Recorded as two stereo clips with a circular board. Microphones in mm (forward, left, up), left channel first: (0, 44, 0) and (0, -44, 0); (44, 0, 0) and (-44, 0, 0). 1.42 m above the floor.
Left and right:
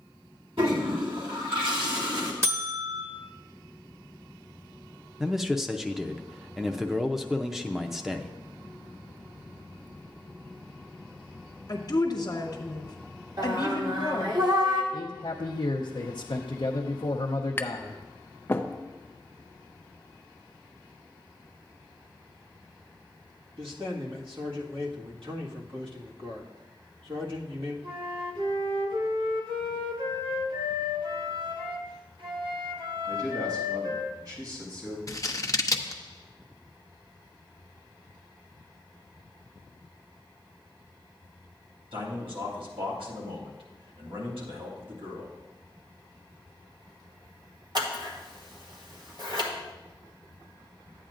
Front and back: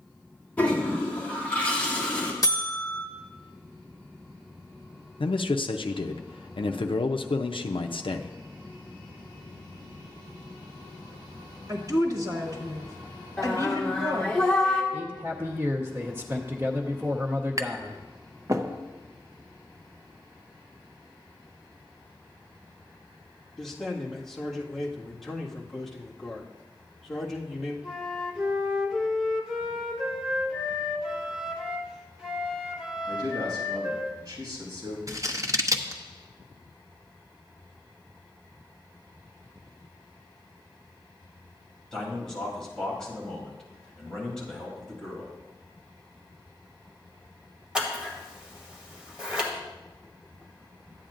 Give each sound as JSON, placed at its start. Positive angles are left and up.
{"t": 0.6, "sound": "a toilet flushing", "azimuth_deg": -75, "distance_m": 1.9}
{"t": 2.4, "sound": "a buzzer", "azimuth_deg": -35, "distance_m": 1.2}
{"t": 5.2, "sound": "a man speaking", "azimuth_deg": -5, "distance_m": 0.5}
{"t": 11.7, "sound": "a woman speaking", "azimuth_deg": 135, "distance_m": 1.1}
{"t": 13.4, "sound": "singing", "azimuth_deg": -75, "distance_m": 1.5}
{"t": 14.9, "sound": "a man speaking", "azimuth_deg": 115, "distance_m": 0.7}
{"t": 17.6, "sound": "tapping", "azimuth_deg": 145, "distance_m": 0.6}
{"t": 23.6, "sound": "a man speaking", "azimuth_deg": -85, "distance_m": 1.8}
{"t": 27.8, "sound": "a flute", "azimuth_deg": -100, "distance_m": 1.2}
{"t": 33.0, "sound": "a man speaking", "azimuth_deg": -135, "distance_m": 5.0}
{"t": 35.1, "sound": "scissors", "azimuth_deg": 135, "distance_m": 0.7}
{"t": 41.9, "sound": "a man speaking", "azimuth_deg": -85, "distance_m": 3.5}
{"t": 47.8, "sound": "scissors", "azimuth_deg": -100, "distance_m": 1.9}